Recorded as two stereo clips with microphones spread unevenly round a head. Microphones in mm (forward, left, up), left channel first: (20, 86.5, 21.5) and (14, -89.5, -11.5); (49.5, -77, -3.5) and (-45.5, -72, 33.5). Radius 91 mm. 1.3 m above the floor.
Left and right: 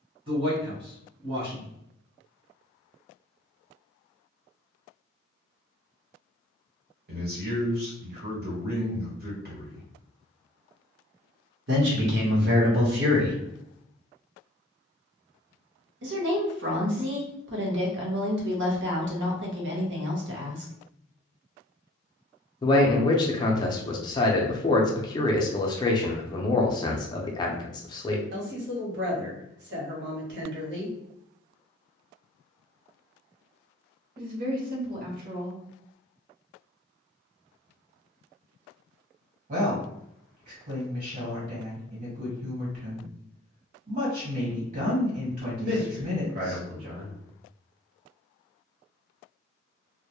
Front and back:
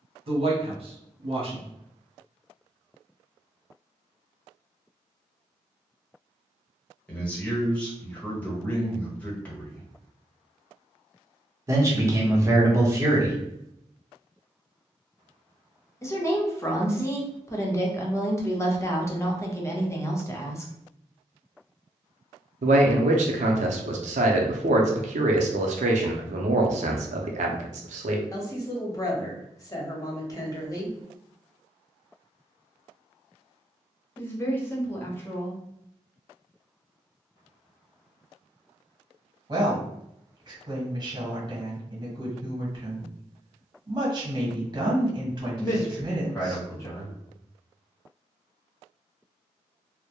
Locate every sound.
0.3 s a man speaking: 155° right, 1.0 m
7.1 s a man speaking: 70° right, 1.3 m
11.7 s a man speaking: 125° right, 1.0 m
16.0 s a woman speaking: 70° right, 0.9 m
22.6 s a man speaking: 160° left, 0.5 m
28.3 s a woman speaking: 60° right, 1.1 m
34.2 s a woman speaking: 60° right, 1.0 m
39.5 s a woman speaking: 130° right, 1.4 m
45.6 s a man speaking: 60° right, 0.9 m